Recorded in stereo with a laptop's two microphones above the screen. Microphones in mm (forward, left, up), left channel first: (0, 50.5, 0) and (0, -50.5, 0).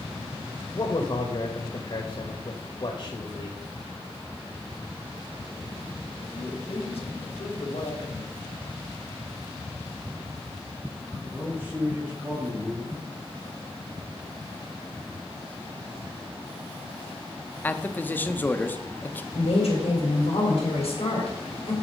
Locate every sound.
0.7 s a man speaking: 50° left (ahead or behind), 1.2 m
6.3 s a man speaking: 65° left (ahead or behind), 1.9 m
11.3 s a man speaking: 15° right (ahead or behind), 1.7 m
17.6 s a man speaking: 20° left (ahead or behind), 0.8 m
19.3 s a woman speaking: 70° left (ahead or behind), 3.5 m